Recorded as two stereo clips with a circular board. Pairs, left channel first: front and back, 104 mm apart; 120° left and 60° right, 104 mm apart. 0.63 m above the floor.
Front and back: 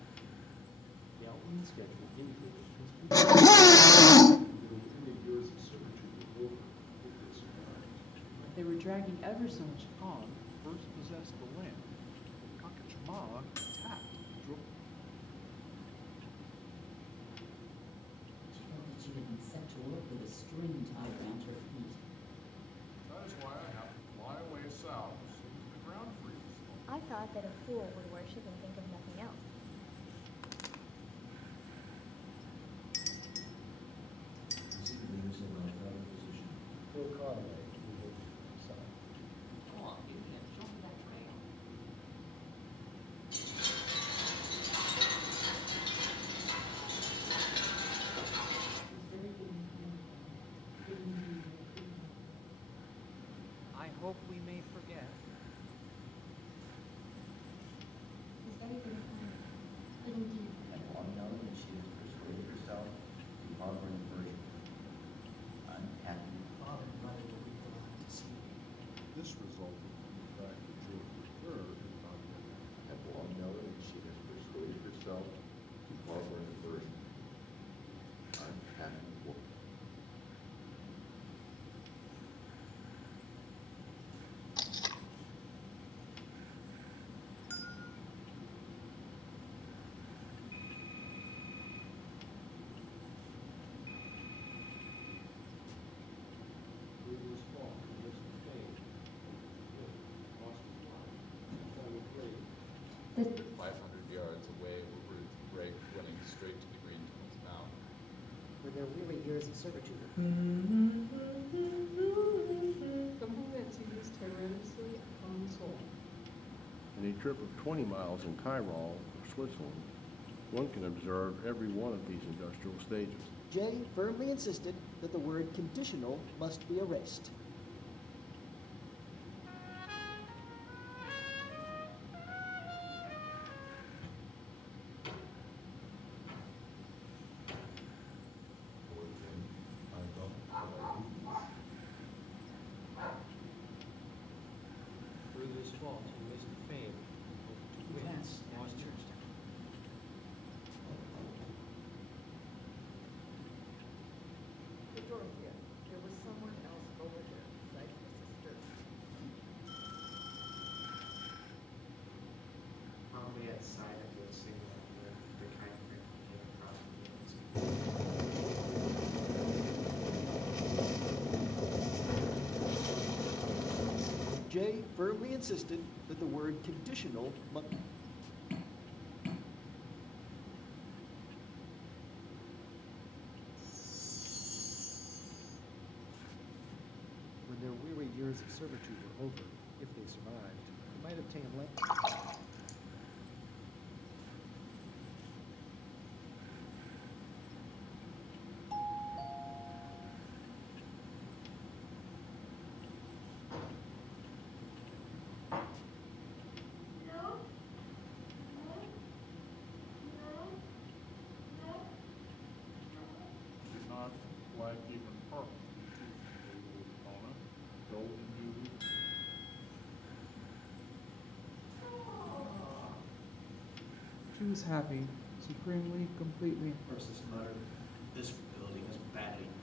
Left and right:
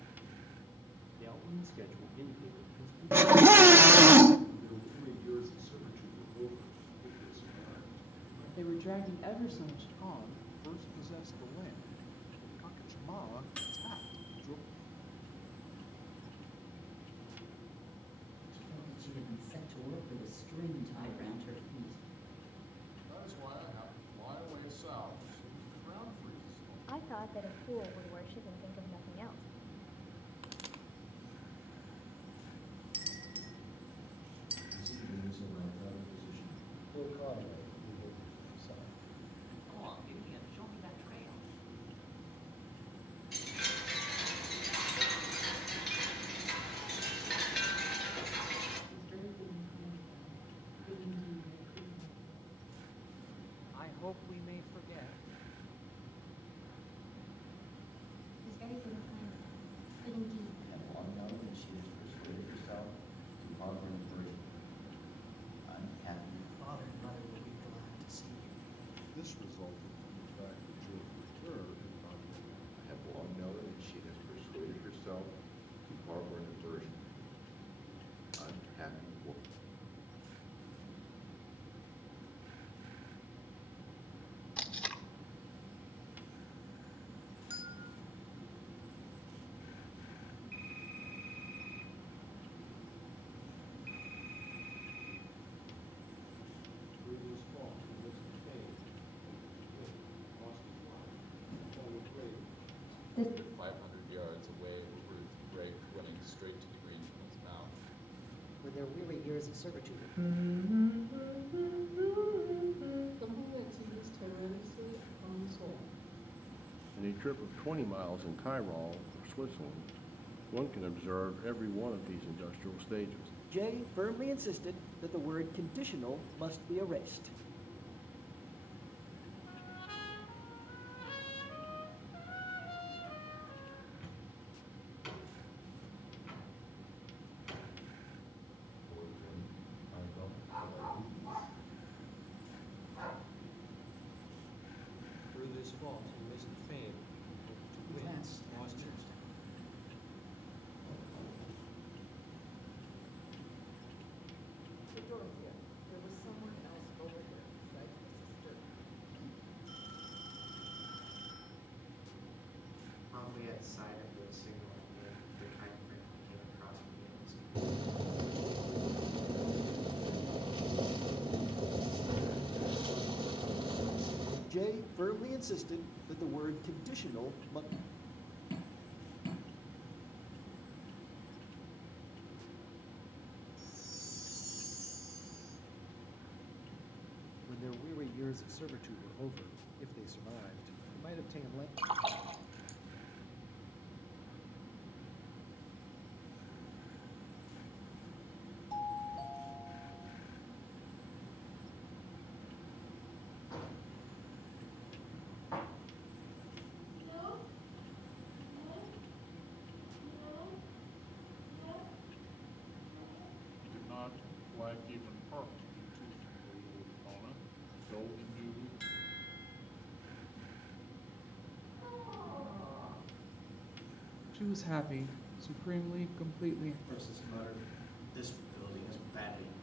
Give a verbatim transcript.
Now, unscheduled indicators transmitted nearly three years of servitude were over if they survived. But they were dragging ever so much on to first possess the land when Cachamama attacked and drove. She felt that she had been set to work with a string tied around her feet. That is why I have to fly away south as soon as the ground freezes. I thought that a fool would worship and think of nothing else. Considering this in my current position, Bill Conway will work for my side. Come on, give me a jump of that trail. I hope we may forget. He's very good at planning. Good indeed. And long now that she has persuaded herself to harbor an aversion for me. Unhappy. Father and mother will be delighted to see you. This resulted from the fact that Jill's return had not yet happened. I have long known that she has persuaded herself to harbor an aversion for me. Unhappy woman. five hundred yards away over its break running straight to the Green Tunnel's mouth. Were there really years of servitude? The piety was tyrannously upon the soul. In a trip of twenty miles in Tyrol or Switzerland, one can observe every one of these industrial stages. Jay firmly insisted that the word conditional must be erased. Through this fault and risen fame, we hope to win lost Churchtown. Hey, Dorothea, there was someone else over here besides Missus Sturgis. Probably at sight of your signal here, the time frame to across the roads. Jay firmly insisted that the word conditional must. When their weary years of servitude were over, if they survived, they might obtain land. Like even parts of the truth, O Lord Donna, golden dew. She was happy, supremely, completely. Francis muttered, "This building is badly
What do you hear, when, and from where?
1.2 s a man speaking: 5° right, 1.2 m
3.1 s a scream: 15° right, 0.6 m
4.5 s a man speaking: 10° left, 5.5 m
8.6 s a woman speaking: 90° left, 0.9 m
10.0 s a man speaking: 110° left, 0.7 m
13.6 s a microwave: 50° left, 1.0 m
18.5 s a woman speaking: 20° left, 9.5 m
23.1 s a man speaking: 65° right, 2 m
26.9 s a woman speaking: 110° left, 0.9 m
30.4 s a pop: 55° right, 0.9 m
32.9 s a bell: 60° right, 2.5 m
34.7 s a man speaking: 65° left, 8.5 m
36.9 s a man speaking: 110° left, 3 m
39.7 s a man speaking: 20° left, 3.5 m
43.3 s a chime: 30° left, 4 m
48.9 s a woman speaking: 25° left, 8.5 m
53.7 s a man speaking: 105° left, 0.6 m
58.4 s a woman speaking: 35° left, 4.5 m
60.6 s a man speaking: 115° left, 3.5 m
66.6 s a man speaking: 30° left, 3.5 m
69.1 s a man speaking: 145° left, 0.9 m
72.7 s a man speaking: 20° left, 2 m
78.3 s a finger snap: 65° left, 2 m
84.6 s tape being pulled: 45° left, 0.9 m
87.5 s a bell: 65° right, 0.6 m
90.5 s a phone ringing: 35° left, 4 m
97.0 s a man speaking: 55° left, 9 m
101.5 s typing on a keyboard: 90° left, 3 m
103.4 s a man speaking: 30° right, 1.8 m
108.6 s a man speaking: 60° left, 2 m
110.2 s singing: 10° right, 1.5 m
113.2 s a woman speaking: 50° right, 2.5 m
117.0 s a man speaking: 35° right, 0.6 m
123.5 s a man speaking: straight ahead, 0.7 m
129.5 s a trumpet: 100° left, 1.9 m
133.9 s a cupboard door: 30° left, 5 m
138.9 s a man speaking: 110° left, 3 m
140.5 s a dog barking: 40° left, 9 m
145.3 s a man speaking: 65° left, 1.7 m
147.9 s a man speaking: 25° right, 2 m
150.8 s crumpling: 90° left, 4.5 m
154.9 s a woman speaking: 100° left, 2.5 m
159.7 s a phone ringing: 125° left, 2.5 m
163.1 s a man speaking: 15° left, 6 m
167.6 s boiling: 55° right, 1.9 m
174.5 s a man speaking: 80° left, 0.9 m
177.7 s hammering: 75° left, 6.5 m
183.6 s a chime: 5° left, 4.5 m
187.5 s a man speaking: 145° left, 0.5 m
191.8 s a splash: 55° right, 0.6 m
198.7 s a doorbell: 85° left, 4.5 m
203.5 s a drawer: 65° left, 5.5 m
207.0 s a child speaking: 70° right, 2.5 m
213.6 s a man speaking: 40° left, 1.3 m
218.8 s a chime: 40° left, 4 m
221.8 s a squeak: 15° right, 3.5 m
224.3 s a woman speaking: 30° left, 0.7 m
226.9 s a man speaking: 75° left, 6 m